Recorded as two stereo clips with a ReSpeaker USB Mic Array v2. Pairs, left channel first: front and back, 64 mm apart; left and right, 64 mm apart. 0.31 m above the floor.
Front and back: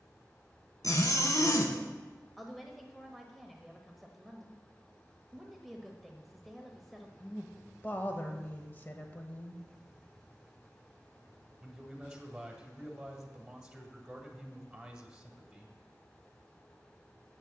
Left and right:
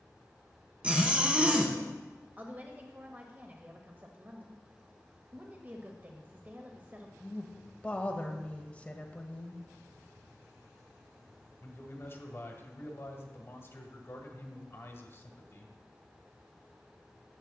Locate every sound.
0.8 s a zipper: 20° right, 1.3 m
2.4 s a woman speaking: 90° right, 1.0 m
7.2 s a woman speaking: 35° left, 1.0 m
11.6 s a man speaking: 105° left, 1.6 m